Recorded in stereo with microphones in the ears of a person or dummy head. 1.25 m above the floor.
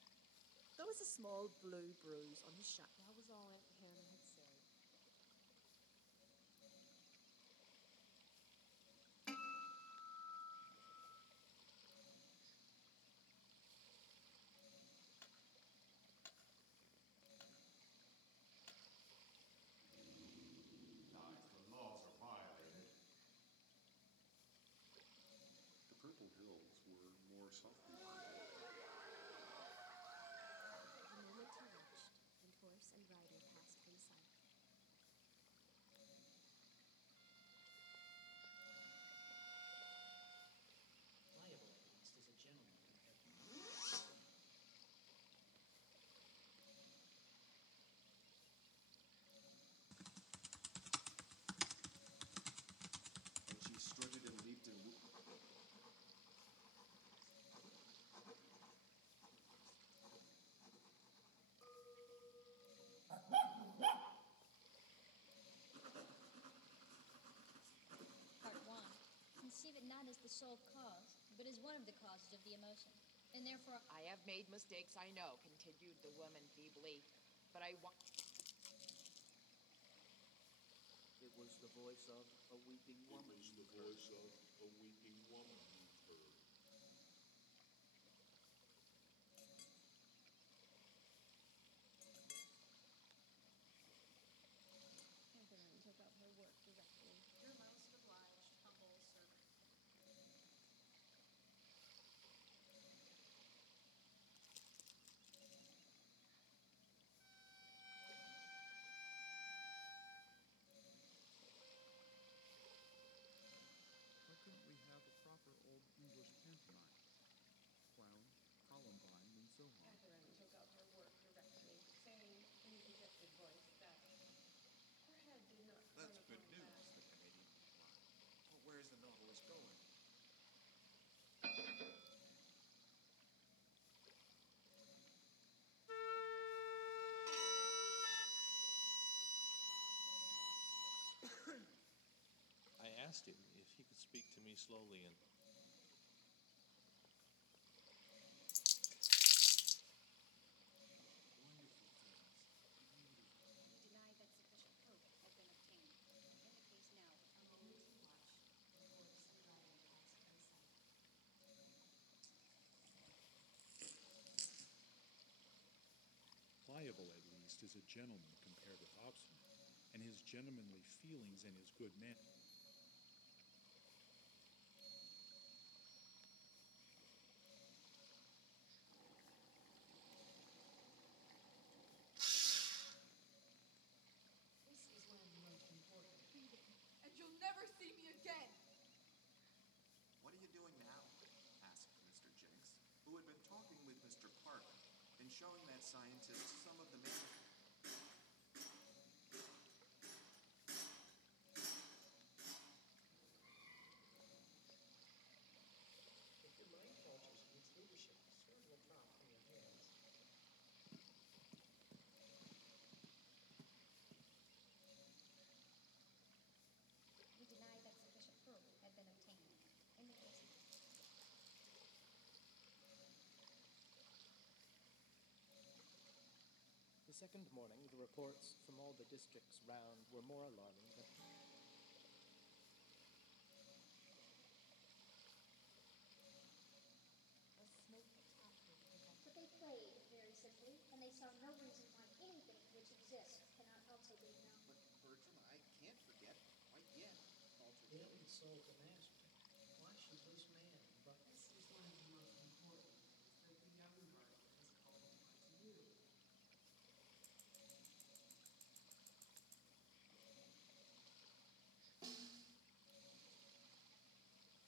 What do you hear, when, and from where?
0.8 s a woman speaking: 15° right (ahead or behind), 0.6 m
3.0 s a woman speaking: 25° left (ahead or behind), 1.3 m
9.3 s a guitar: centre (ahead or behind), 2.5 m
15.2 s a clunk: 15° left (ahead or behind), 5.5 m
19.8 s snoring: 60° right (ahead or behind), 7 m
21.1 s a man speaking: 40° right (ahead or behind), 7.5 m
25.9 s a man speaking: 80° right, 2.5 m
27.6 s laughter: 15° right (ahead or behind), 1.5 m
31.1 s a woman speaking: 60° right (ahead or behind), 0.9 m
37.2 s a violin: 30° right (ahead or behind), 2 m
41.3 s a man speaking: 40° right (ahead or behind), 5 m
43.2 s a zipper: 20° left (ahead or behind), 1.0 m
49.9 s typing on a keyboard: centre (ahead or behind), 0.6 m
53.5 s a man speaking: 90° right, 2.0 m
55.0 s writing: 15° left (ahead or behind), 5 m
61.6 s a clink: 20° left (ahead or behind), 1.1 m
63.1 s a dog barking: 40° right (ahead or behind), 2 m
65.7 s writing: 40° right (ahead or behind), 2.5 m
68.4 s a woman speaking: 30° left (ahead or behind), 1.5 m
73.9 s a woman speaking: 5° right (ahead or behind), 1.0 m
78.0 s crumpling: 30° left (ahead or behind), 0.5 m
81.2 s a man speaking: 10° left (ahead or behind), 1.7 m
83.1 s a man speaking: 50° left (ahead or behind), 3 m
89.4 s a clink: 45° left (ahead or behind), 0.8 m
95.3 s a woman speaking: 45° right (ahead or behind), 1.1 m
97.4 s a woman speaking: 80° right, 3 m
104.3 s crumpling: 40° left (ahead or behind), 0.7 m
107.2 s a violin: centre (ahead or behind), 6 m
111.6 s a flute: 40° right (ahead or behind), 4.5 m
114.3 s a man speaking: 65° left (ahead or behind), 0.8 m
119.8 s a woman speaking: centre (ahead or behind), 7.5 m
126.0 s a man speaking: 65° right (ahead or behind), 2.0 m
131.4 s a bell: 40° right (ahead or behind), 0.8 m
135.9 s a flute: 75° left (ahead or behind), 1.1 m
137.3 s a violin: 20° right (ahead or behind), 5.5 m
141.2 s a cough: 15° left (ahead or behind), 1.4 m
142.8 s a man speaking: 40° left (ahead or behind), 0.8 m
144.2 s a clink: 85° right, 9.5 m
148.5 s a splash: 55° left (ahead or behind), 0.6 m
151.3 s a man speaking: 65° right (ahead or behind), 3.5 m
153.7 s a woman speaking: 40° right (ahead or behind), 3 m
157.3 s a woman speaking: 80° right, 10 m
162.2 s tearing paper: 80° right, 7 m
166.6 s a man speaking: 40° left (ahead or behind), 0.7 m
172.2 s a chime: 15° right (ahead or behind), 8 m
178.9 s boiling: 65° right (ahead or behind), 5 m
182.2 s a drill: 30° right (ahead or behind), 2.5 m
184.7 s a woman speaking: 35° right (ahead or behind), 6 m
186.3 s a shout: 50° right (ahead or behind), 1.6 m
190.2 s a man speaking: 85° right, 2.5 m
196.3 s a rattle: 60° right (ahead or behind), 7.5 m
203.1 s a cat meowing: 25° right (ahead or behind), 9.5 m
206.4 s a man speaking: 40° left (ahead or behind), 4 m
210.9 s tapping: 40° right (ahead or behind), 1.7 m
217.3 s a woman speaking: 20° left (ahead or behind), 5.5 m
220.5 s crumpling: 80° right, 8 m
227.1 s a man speaking: 25° left (ahead or behind), 0.7 m
231.1 s a guitar: 75° right (ahead or behind), 6.5 m
237.6 s a woman speaking: 25° left (ahead or behind), 4 m
239.2 s a woman speaking: 25° left (ahead or behind), 3 m
244.7 s a man speaking: 40° right (ahead or behind), 3 m
247.9 s a man speaking: 55° right (ahead or behind), 4.5 m
251.2 s a woman speaking: 70° right (ahead or behind), 10 m
257.2 s scissors: 55° right (ahead or behind), 4 m
262.0 s a snare drum: 20° right (ahead or behind), 2.5 m